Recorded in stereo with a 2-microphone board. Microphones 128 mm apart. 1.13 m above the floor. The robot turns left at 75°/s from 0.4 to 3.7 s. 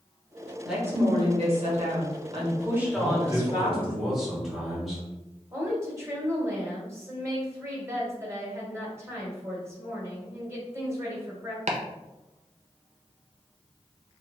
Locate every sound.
0.7 s a woman speaking: 5° right, 1.3 m; by 4.0 s 125° left, 1.3 m
3.0 s a man speaking: 120° right, 1.8 m; by 5.0 s straight behind, 1.8 m
5.5 s a woman speaking: 25° right (ahead or behind), 1.3 m
11.7 s chopping: 70° right (ahead or behind), 0.6 m